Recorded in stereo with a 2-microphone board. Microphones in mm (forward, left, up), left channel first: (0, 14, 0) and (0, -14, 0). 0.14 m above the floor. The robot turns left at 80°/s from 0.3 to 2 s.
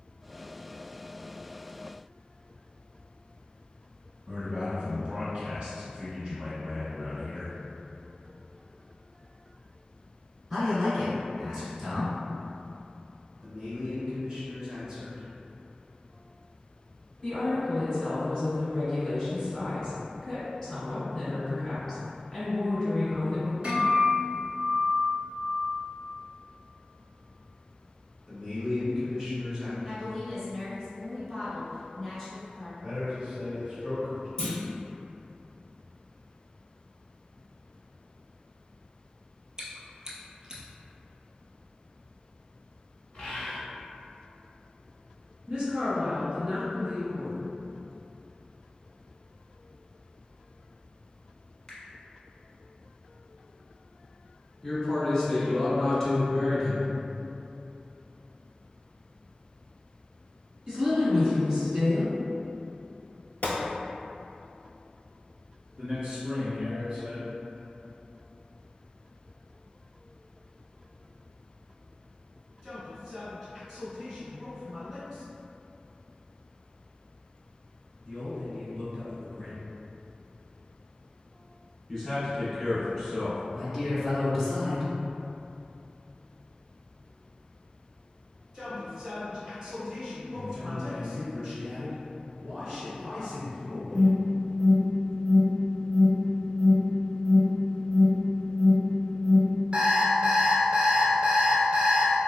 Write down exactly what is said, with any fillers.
Heard about it from the broadcasts. Figured you might land around here. How do you like it, Master Tom? The alien commissioners answered. The article itself was of the regulation size, cut somewhat thinner perhaps, and bordering on the... The alien commissioners answered. I believe this nerve is only bottled National Park. Better to say the strokers. Miss Carlyle did not believe a word. Your part is that you ought not to have married him. He's living with you, Missus Dale. The next spring, Eric said. Jump of savage exultation broke from my lips. The old Indian looked up with a grin. He's had to take care of himself. My dear fellow, decide. Jump with savage exultation broke from my lips. She added, why should I say no?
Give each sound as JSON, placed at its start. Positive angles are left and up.
{"t": 4.3, "sound": "a man speaking", "side_deg": -35, "distance_m": 2.0}
{"t": 10.5, "sound": "a man speaking", "side_deg": -20, "distance_m": 1.9}
{"t": 13.4, "sound": "a man speaking", "side_deg": -25, "distance_m": 1.4}
{"t": 17.2, "sound": "a woman speaking", "side_deg": 20, "distance_m": 1.8}
{"t": 23.6, "sound": "a guitar", "side_deg": -40, "distance_m": 1.1}
{"t": 28.3, "sound": "a man speaking", "side_deg": -20, "distance_m": 1.1}
{"t": 29.9, "sound": "a woman speaking", "side_deg": 5, "distance_m": 1.6}
{"t": 32.8, "sound": "a man speaking", "side_deg": -30, "distance_m": 1.8}
{"t": 34.4, "sound": "a clunk", "side_deg": 25, "distance_m": 1.6}
{"t": 39.6, "sound": "chewing", "side_deg": -25, "distance_m": 0.6}
{"t": 43.1, "sound": "a bird", "side_deg": 30, "distance_m": 1.3}
{"t": 45.5, "sound": "a woman speaking", "side_deg": -25, "distance_m": 1.4}
{"t": 51.7, "sound": "a finger snap", "side_deg": 20, "distance_m": 0.9}
{"t": 54.6, "sound": "a man speaking", "side_deg": 15, "distance_m": 1.1}
{"t": 60.7, "sound": "a woman speaking", "side_deg": -30, "distance_m": 1.8}
{"t": 63.4, "sound": "a gunshot", "side_deg": 75, "distance_m": 0.5}
{"t": 65.8, "sound": "a man speaking", "side_deg": -30, "distance_m": 1.6}
{"t": 72.6, "sound": "a man speaking", "side_deg": -20, "distance_m": 1.7}
{"t": 78.0, "sound": "a man speaking", "side_deg": 15, "distance_m": 1.8}
{"t": 81.9, "sound": "a man speaking", "side_deg": 5, "distance_m": 1.8}
{"t": 83.5, "sound": "a man speaking", "side_deg": -10, "distance_m": 1.1}
{"t": 88.5, "sound": "a man speaking", "side_deg": -10, "distance_m": 1.7}
{"t": 90.3, "sound": "a man speaking", "side_deg": -25, "distance_m": 1.6}
{"t": 94.0, "sound": "an alarm", "side_deg": -45, "distance_m": 1.6}
{"t": 99.7, "sound": "an alarm clock", "side_deg": -40, "distance_m": 0.8}